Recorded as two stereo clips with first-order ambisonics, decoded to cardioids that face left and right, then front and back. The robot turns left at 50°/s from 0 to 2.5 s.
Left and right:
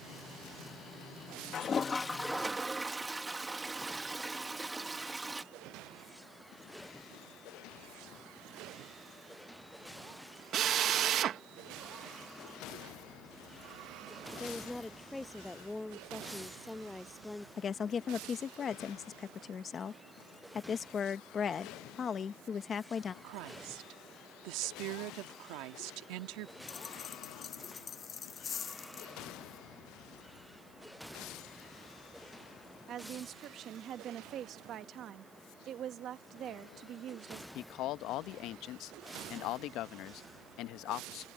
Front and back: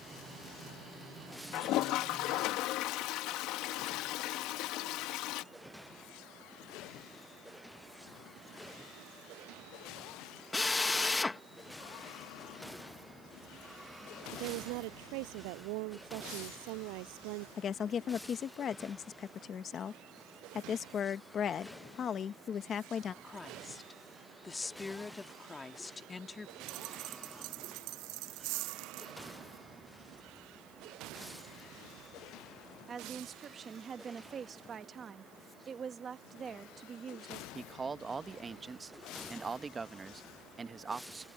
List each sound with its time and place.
1.5 s a toilet flushing: 35° left; by 5.4 s 10° right
10.5 s a drill: 75° right
14.3 s a woman speaking: 175° left
17.6 s a woman speaking: 40° left
23.2 s a woman speaking: 80° right
26.7 s a dropped coin: 155° left
32.9 s a woman speaking: 125° right
37.5 s a man speaking: 110° left